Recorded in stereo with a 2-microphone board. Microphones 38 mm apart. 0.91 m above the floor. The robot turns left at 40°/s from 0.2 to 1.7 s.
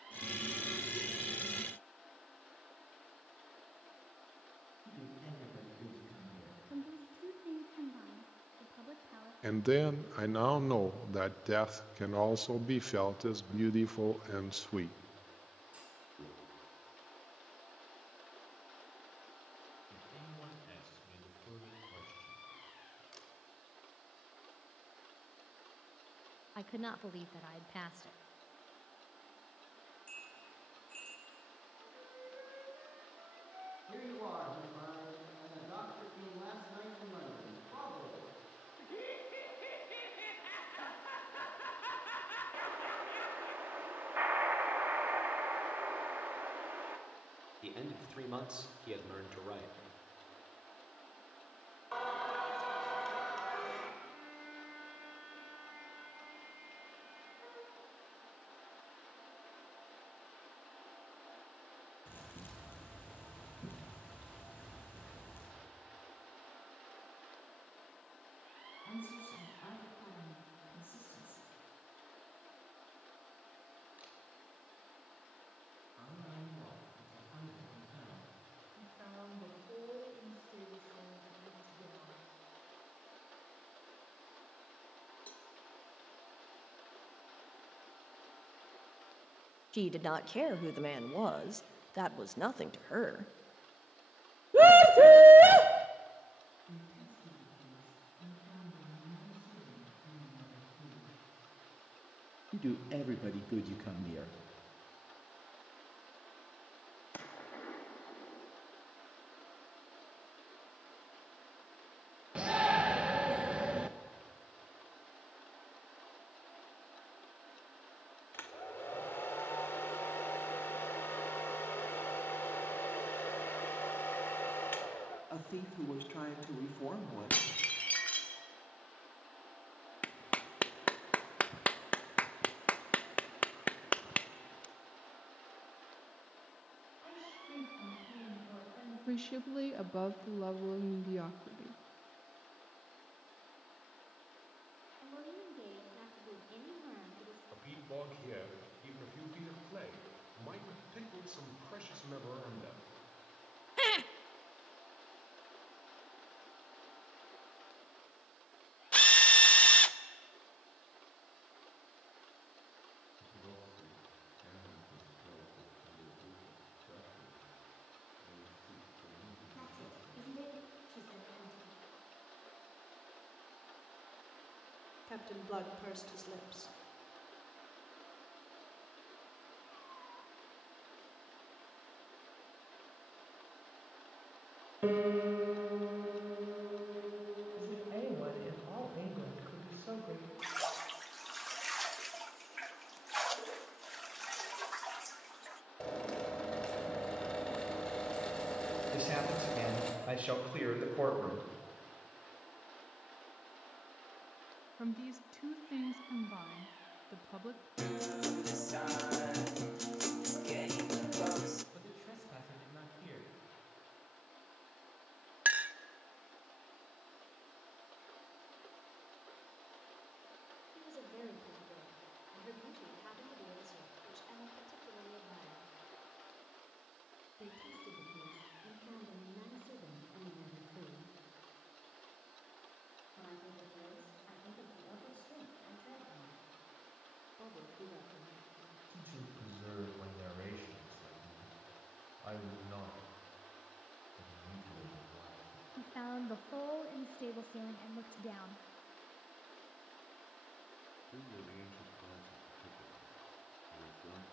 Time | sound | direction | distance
4.8 | a man speaking | 20° left (ahead or behind) | 7.5 m
6.7 | a woman speaking | 55° right (ahead or behind) | 1.7 m
9.4 | a man speaking | 10° right (ahead or behind) | 0.6 m
15.7 | a clunk | 40° right (ahead or behind) | 7 m
19.9 | a man speaking | 20° left (ahead or behind) | 4 m
23.1 | a camera shutter | 15° left (ahead or behind) | 2 m
26.6 | a woman speaking | 15° left (ahead or behind) | 0.8 m
30.1 | a bell | 20° left (ahead or behind) | 5.5 m
31.7 | a flute | 80° right | 4.5 m
33.9 | a man speaking | 50° right (ahead or behind) | 8 m
38.8 | laughter | 65° left (ahead or behind) | 1.6 m
42.5 | an explosion | 65° right (ahead or behind) | 2.5 m
47.6 | a man speaking | 25° right (ahead or behind) | 2.5 m
51.9 | singing | 5° left (ahead or behind) | 3.5 m
54.0 | a violin | 20° right (ahead or behind) | 6.5 m
57.4 | a flute | 25° right (ahead or behind) | 3.5 m
62.1 | a thud | 65° left (ahead or behind) | 5 m
68.8 | a woman speaking | 60° left (ahead or behind) | 6 m
74.0 | a camera shutter | 45° right (ahead or behind) | 4.5 m
76.0 | a man speaking | 35° right (ahead or behind) | 7 m
78.8 | a woman speaking | 65° right (ahead or behind) | 4 m
85.3 | a cowbell | 50° left (ahead or behind) | 1.5 m
89.7 | a woman speaking | 10° left (ahead or behind) | 0.7 m
94.5 | a scream | 65° right (ahead or behind) | 0.5 m
96.7 | a woman speaking | 45° right (ahead or behind) | 8.5 m
102.5 | a man speaking | 15° right (ahead or behind) | 1.2 m
107.1 | a gunshot | 60° left (ahead or behind) | 1.6 m
112.3 | a shout | 30° right (ahead or behind) | 0.8 m
118.3 | a hair dryer | 85° left | 1.5 m
125.3 | a woman speaking | 70° left (ahead or behind) | 2 m
127.3 | dishes clattering | 45° left (ahead or behind) | 1.6 m
130.0 | a clap | 40° left (ahead or behind) | 0.6 m
137.0 | a woman speaking | 5° left (ahead or behind) | 5 m
139.1 | a woman speaking | 15° left (ahead or behind) | 0.8 m
145.0 | a woman speaking | 40° right (ahead or behind) | 3 m
147.5 | a man speaking | 30° right (ahead or behind) | 3.5 m
153.8 | laughter | 10° left (ahead or behind) | 0.6 m
158.9 | a drill | 35° left (ahead or behind) | 0.5 m
163.2 | a man speaking | 20° left (ahead or behind) | 9.5 m
169.6 | a woman speaking | 15° left (ahead or behind) | 9 m
175.1 | a woman speaking | 15° left (ahead or behind) | 3 m
179.7 | a cat meowing | 10° left (ahead or behind) | 3.5 m
184.8 | a piano | 65° right (ahead or behind) | 1.7 m
187.6 | a woman speaking | 80° right | 4.5 m
190.4 | a splash | 5° left (ahead or behind) | 0.6 m
195.8 | a drill | 25° left (ahead or behind) | 3.5 m
198.9 | a man speaking | 35° right (ahead or behind) | 4 m
204.8 | a woman speaking | 15° right (ahead or behind) | 1.2 m
207.8 | a guitar | 10° right (ahead or behind) | 0.7 m
211.7 | a man speaking | 5° left (ahead or behind) | 3.5 m
215.4 | a clink | 45° right (ahead or behind) | 0.5 m
220.8 | a woman speaking | 10° left (ahead or behind) | 3.5 m
227.4 | a woman speaking | 55° right (ahead or behind) | 3.5 m
233.2 | a woman speaking | 40° left (ahead or behind) | 6 m
237.4 | a woman speaking | 50° right (ahead or behind) | 3 m
238.9 | a man speaking | 65° right (ahead or behind) | 4 m
245.8 | a woman speaking | 40° left (ahead or behind) | 1.2 m
251.1 | a man speaking | 55° left (ahead or behind) | 2 m